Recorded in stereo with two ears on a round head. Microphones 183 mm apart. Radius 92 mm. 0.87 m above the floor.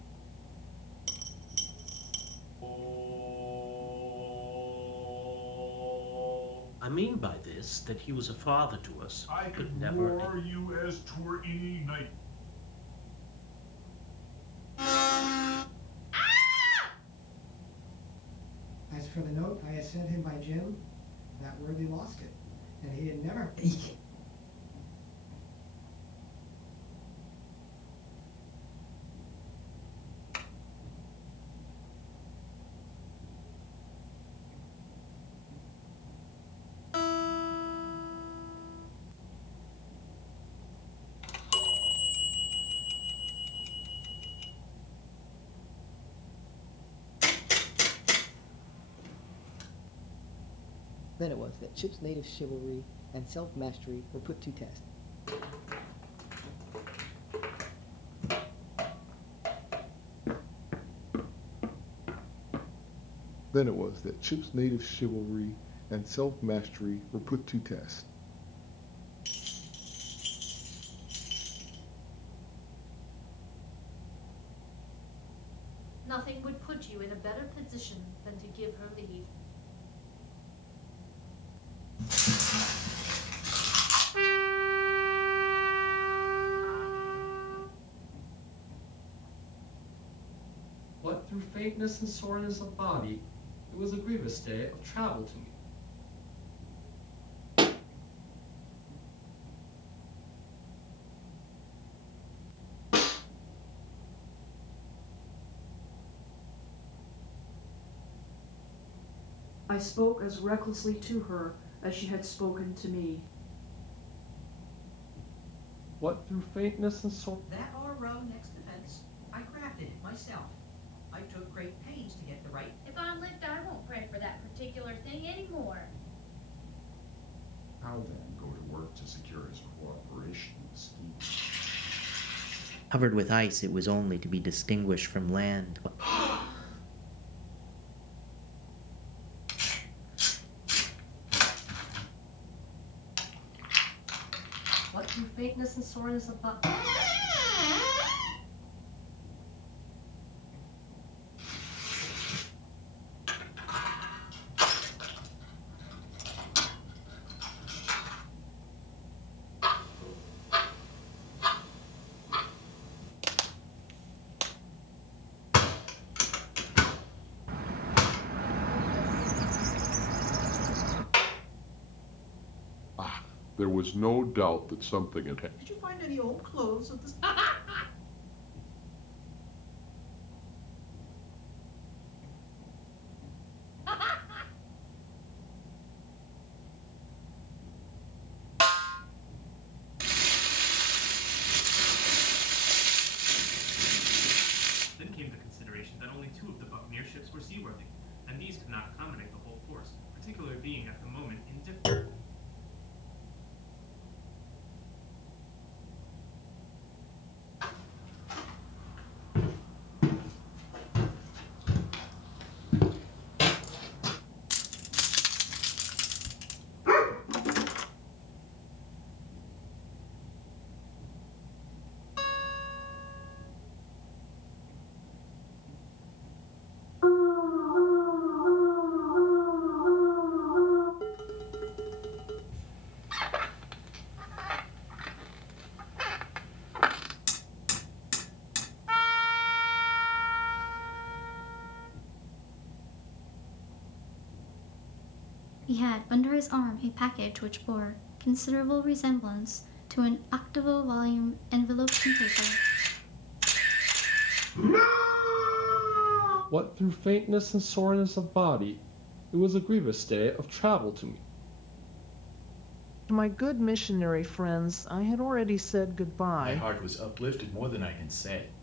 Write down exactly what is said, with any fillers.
I mean by this that he was a father to us, I but could never roar a... you as tour any night. As for the note I had sent him by Jim, that worthy lost it, and he had never... Then it was that Chip's native chivalry and self-mastery were put to test. Then it was that Chip's native chivalry and self-mastery were put to test. Nothing would put you in a better position than to give her leave. What through faintness and soreness of body, it was a grievous day of travel to me. I spoke as recklessly to her as she had spoken to me. What through faintness and soreness... That R row next the fence, I crafted it myself. I took great pains to get the right... If I'm licked, I won't pray for that particular thing anymore. I'll then go to work to secure his cooperation in the scheme. Covered with ice, it was only to be distinguished from land. What through faintness and soreness of body... There was no doubt that something had happened. Did you find any old clothes of this? Then came the consideration that only two of the Buccaneer ships were seaworthy, and these could not accommodate the whole force, particularly being at the moment indifferent. He had under his arm a package which bore considerable resemblance to an octavo volume enveloped in paper. No! What through faintness and soreness of body, it was a grievous day of travel to me. To my good missionary friends, I had already said goodbye. My heart was uplifted more than I can say.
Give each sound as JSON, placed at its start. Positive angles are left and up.
{"t": 1.1, "sound": "a dropped coin", "side_deg": -35, "distance_m": 1.8}
{"t": 2.6, "sound": "singing", "side_deg": 30, "distance_m": 3.0}
{"t": 6.8, "sound": "a man speaking", "side_deg": 60, "distance_m": 2.0}
{"t": 9.3, "sound": "a man speaking", "side_deg": 85, "distance_m": 8.0}
{"t": 14.8, "sound": "a blender", "side_deg": 45, "distance_m": 0.7}
{"t": 16.1, "sound": "a scream", "side_deg": 55, "distance_m": 2.0}
{"t": 18.9, "sound": "a man speaking", "side_deg": 60, "distance_m": 6.5}
{"t": 23.6, "sound": "breathing", "side_deg": 80, "distance_m": 7.5}
{"t": 30.3, "sound": "tapping", "side_deg": 45, "distance_m": 1.5}
{"t": 36.9, "sound": "a guitar", "side_deg": 50, "distance_m": 1.9}
{"t": 41.2, "sound": "a chime", "side_deg": 30, "distance_m": 0.8}
{"t": 47.2, "sound": "a gunshot", "side_deg": 40, "distance_m": 3.5}
{"t": 51.2, "sound": "a man speaking", "side_deg": 25, "distance_m": 0.9}
{"t": 55.3, "sound": "a rattle", "side_deg": 15, "distance_m": 2.5}
{"t": 60.3, "sound": "footsteps", "side_deg": 60, "distance_m": 1.5}
{"t": 63.5, "sound": "a man speaking", "side_deg": 15, "distance_m": 0.8}
{"t": 69.2, "sound": "keys jangling", "side_deg": 35, "distance_m": 4.0}
{"t": 76.0, "sound": "a woman speaking", "side_deg": 85, "distance_m": 3.5}
{"t": 82.0, "sound": "chewing", "side_deg": 80, "distance_m": 5.0}
{"t": 84.1, "sound": "a trumpet", "side_deg": -80, "distance_m": 1.3}
{"t": 91.0, "sound": "a man speaking", "side_deg": 60, "distance_m": 6.5}
{"t": 97.6, "sound": "a pop", "side_deg": -25, "distance_m": 0.8}
{"t": 102.9, "sound": "a snare drum", "side_deg": 65, "distance_m": 5.0}
{"t": 109.7, "sound": "a woman speaking", "side_deg": 70, "distance_m": 2.5}
{"t": 116.0, "sound": "a man speaking", "side_deg": 0, "distance_m": 0.9}
{"t": 117.5, "sound": "a man speaking", "side_deg": 80, "distance_m": 5.0}
{"t": 122.8, "sound": "a woman speaking", "side_deg": 75, "distance_m": 6.5}
{"t": 127.8, "sound": "a man speaking", "side_deg": 70, "distance_m": 4.5}
{"t": 131.2, "sound": "a running tap", "side_deg": 75, "distance_m": 5.5}
{"t": 132.9, "sound": "a man speaking", "side_deg": -45, "distance_m": 0.6}
{"t": 136.0, "sound": "a gasp", "side_deg": 40, "distance_m": 2.5}
{"t": 139.5, "sound": "tearing paper", "side_deg": 85, "distance_m": 2.5}
{"t": 143.2, "sound": "chewing", "side_deg": 80, "distance_m": 3.0}
{"t": 144.9, "sound": "a man speaking", "side_deg": 70, "distance_m": 8.0}
{"t": 146.6, "sound": "a squeak", "side_deg": 20, "distance_m": 1.3}
{"t": 151.4, "sound": "tearing paper", "side_deg": 85, "distance_m": 5.0}
{"t": 153.3, "sound": "crushing", "side_deg": 75, "distance_m": 5.5}
{"t": 159.6, "sound": "ticking", "side_deg": 20, "distance_m": 3.0}
{"t": 163.2, "sound": "a crack", "side_deg": -35, "distance_m": 1.0}
{"t": 165.5, "sound": "a door slam", "side_deg": 80, "distance_m": 2.5}
{"t": 167.5, "sound": "a bird", "side_deg": -45, "distance_m": 0.6}
{"t": 171.1, "sound": "a clap", "side_deg": 25, "distance_m": 2.0}
{"t": 173.0, "sound": "a man speaking", "side_deg": 5, "distance_m": 1.1}
{"t": 175.6, "sound": "a man speaking", "side_deg": 80, "distance_m": 3.5}
{"t": 177.2, "sound": "laughter", "side_deg": 65, "distance_m": 2.5}
{"t": 183.9, "sound": "laughter", "side_deg": 10, "distance_m": 2.5}
{"t": 188.6, "sound": "a snare drum", "side_deg": -30, "distance_m": 1.7}
{"t": 190.0, "sound": "crumpling", "side_deg": -45, "distance_m": 1.2}
{"t": 195.0, "sound": "a man speaking", "side_deg": 75, "distance_m": 8.5}
{"t": 201.8, "sound": "a clunk", "side_deg": 25, "distance_m": 0.6}
{"t": 207.6, "sound": "footsteps", "side_deg": 60, "distance_m": 6.5}
{"t": 214.5, "sound": "keys jangling", "side_deg": 70, "distance_m": 1.0}
{"t": 216.9, "sound": "a dog barking", "side_deg": 70, "distance_m": 3.5}
{"t": 222.2, "sound": "a guitar", "side_deg": 75, "distance_m": 7.5}
{"t": 227.0, "sound": "an alarm", "side_deg": 60, "distance_m": 2.0}
{"t": 231.0, "sound": "dishes clattering", "side_deg": 15, "distance_m": 1.3}
{"t": 232.5, "sound": "a squeak", "side_deg": -5, "distance_m": 0.7}
{"t": 237.3, "sound": "hammering", "side_deg": 65, "distance_m": 5.0}
{"t": 238.9, "sound": "a trumpet", "side_deg": -5, "distance_m": 2.5}
{"t": 245.7, "sound": "a woman speaking", "side_deg": 70, "distance_m": 1.4}
{"t": 251.9, "sound": "a camera shutter", "side_deg": -35, "distance_m": 2.0}
{"t": 254.6, "sound": "a scream", "side_deg": 80, "distance_m": 8.0}
{"t": 256.5, "sound": "a man speaking", "side_deg": -30, "distance_m": 0.6}
{"t": 263.1, "sound": "a woman speaking", "side_deg": -5, "distance_m": 0.6}
{"t": 266.4, "sound": "a man speaking", "side_deg": 10, "distance_m": 3.0}